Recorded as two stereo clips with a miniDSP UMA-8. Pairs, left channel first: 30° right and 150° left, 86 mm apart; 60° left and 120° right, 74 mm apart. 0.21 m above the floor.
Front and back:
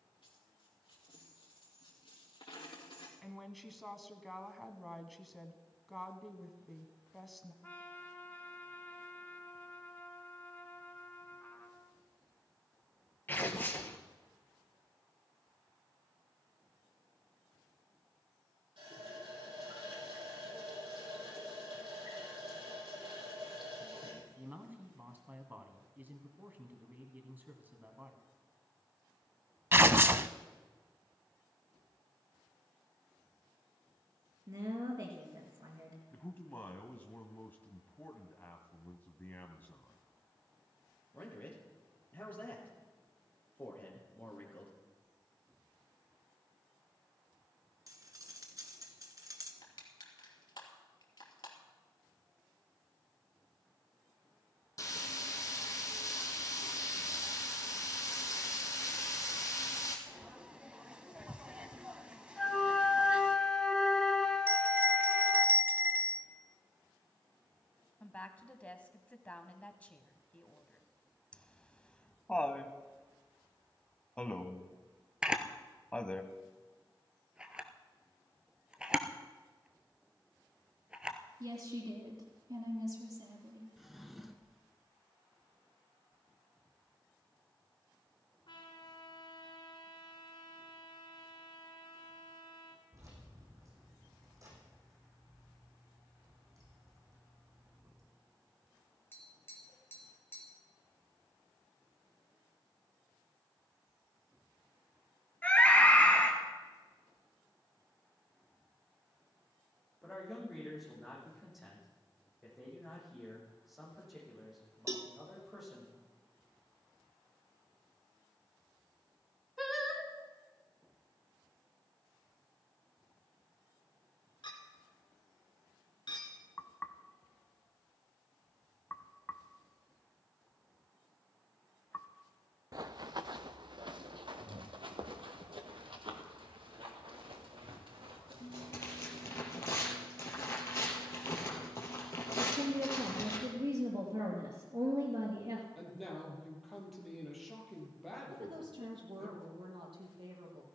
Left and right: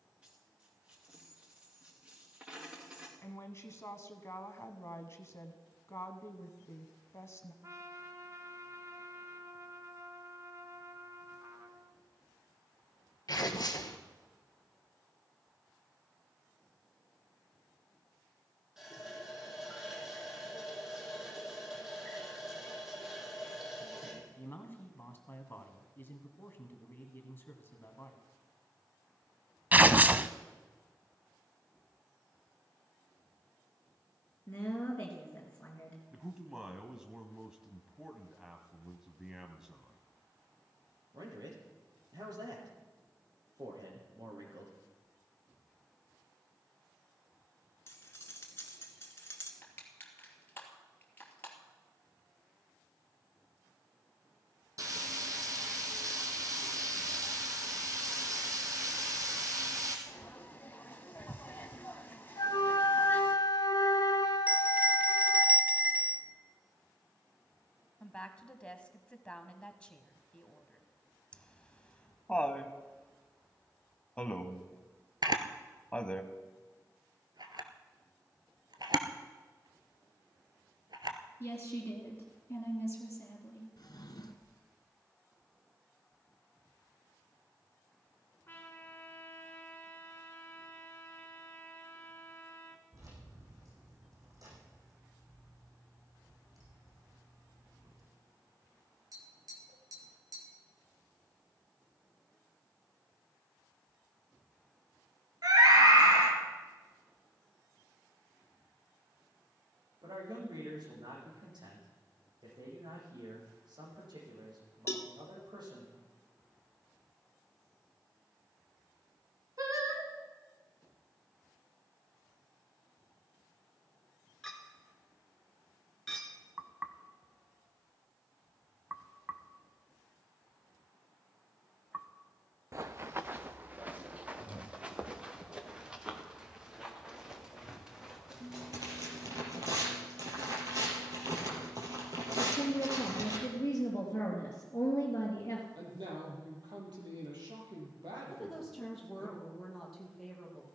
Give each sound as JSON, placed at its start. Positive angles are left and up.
{"t": 0.2, "sound": "a dropped coin", "azimuth_deg": -45, "distance_m": 3.5}
{"t": 3.2, "sound": "a woman speaking", "azimuth_deg": 60, "distance_m": 1.5}
{"t": 7.6, "sound": "a trumpet", "azimuth_deg": -95, "distance_m": 1.2}
{"t": 13.3, "sound": "tearing paper", "azimuth_deg": 35, "distance_m": 1.5}
{"t": 18.8, "sound": "a running tap", "azimuth_deg": 155, "distance_m": 5.5}
{"t": 24.4, "sound": "a man speaking", "azimuth_deg": 95, "distance_m": 1.7}
{"t": 29.7, "sound": "tearing paper", "azimuth_deg": -170, "distance_m": 0.5}
{"t": 34.5, "sound": "a woman speaking", "azimuth_deg": 130, "distance_m": 3.5}
{"t": 36.1, "sound": "a man speaking", "azimuth_deg": -50, "distance_m": 1.1}
{"t": 41.1, "sound": "a man speaking", "azimuth_deg": -100, "distance_m": 5.0}
{"t": 47.9, "sound": "cutlery clinking", "azimuth_deg": 110, "distance_m": 1.8}
{"t": 49.6, "sound": "crushing", "azimuth_deg": 0, "distance_m": 2.5}
{"t": 54.8, "sound": "frying", "azimuth_deg": -80, "distance_m": 2.5}
{"t": 60.1, "sound": "frying", "azimuth_deg": 90, "distance_m": 1.3}
{"t": 62.4, "sound": "a flute", "azimuth_deg": 50, "distance_m": 0.7}
{"t": 64.5, "sound": "a bell", "azimuth_deg": -175, "distance_m": 1.1}
{"t": 68.0, "sound": "a woman speaking", "azimuth_deg": 10, "distance_m": 1.2}
{"t": 71.3, "sound": "laughter", "azimuth_deg": 20, "distance_m": 1.1}
{"t": 75.2, "sound": "a camera shutter", "azimuth_deg": -130, "distance_m": 1.2}
{"t": 81.4, "sound": "a woman speaking", "azimuth_deg": 125, "distance_m": 3.5}
{"t": 83.8, "sound": "a drawer", "azimuth_deg": 65, "distance_m": 1.2}
{"t": 88.5, "sound": "a trumpet", "azimuth_deg": 0, "distance_m": 4.0}
{"t": 92.9, "sound": "keys jangling", "azimuth_deg": -160, "distance_m": 6.5}
{"t": 99.1, "sound": "tapping", "azimuth_deg": -95, "distance_m": 3.5}
{"t": 105.4, "sound": "a scream", "azimuth_deg": -100, "distance_m": 4.0}
{"t": 110.0, "sound": "a man speaking", "azimuth_deg": -120, "distance_m": 8.0}
{"t": 114.9, "sound": "a cowbell", "azimuth_deg": 105, "distance_m": 1.4}
{"t": 119.6, "sound": "singing", "azimuth_deg": -120, "distance_m": 2.5}
{"t": 124.4, "sound": "a clink", "azimuth_deg": -25, "distance_m": 2.5}
{"t": 126.6, "sound": "knocking", "azimuth_deg": -75, "distance_m": 0.9}
{"t": 132.7, "sound": "running footsteps", "azimuth_deg": -170, "distance_m": 0.8}
{"t": 138.4, "sound": "tearing paper", "azimuth_deg": -90, "distance_m": 4.0}
{"t": 142.4, "sound": "a woman speaking", "azimuth_deg": 120, "distance_m": 3.0}
{"t": 145.8, "sound": "a man speaking", "azimuth_deg": -120, "distance_m": 6.5}
{"t": 148.3, "sound": "a woman speaking", "azimuth_deg": 150, "distance_m": 6.0}